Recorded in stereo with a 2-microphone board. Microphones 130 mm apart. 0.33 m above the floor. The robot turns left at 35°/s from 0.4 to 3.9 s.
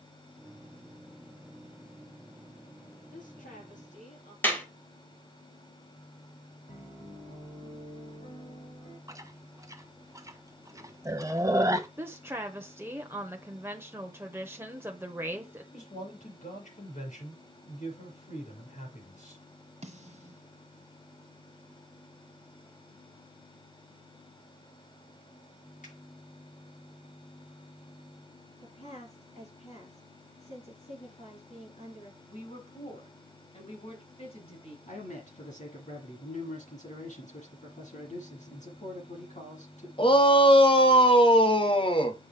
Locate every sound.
3.1 s a woman speaking: 75° left (ahead or behind), 6.5 m
4.4 s a clap: 15° left (ahead or behind), 2.5 m
6.7 s a piano: 80° left, 3.5 m
9.1 s chewing: 25° right (ahead or behind), 1.0 m
12.0 s a woman speaking: 20° right (ahead or behind), 1.1 m
15.7 s a man speaking: 70° left (ahead or behind), 7 m
19.8 s a snare drum: 60° right (ahead or behind), 1.1 m
25.8 s a finger snap: 75° left (ahead or behind), 5 m
28.6 s a woman speaking: 60° left (ahead or behind), 5.5 m
32.3 s a woman speaking: 50° left (ahead or behind), 3.5 m
34.9 s a man speaking: 65° left (ahead or behind), 7 m
40.0 s a shout: 40° left (ahead or behind), 1.5 m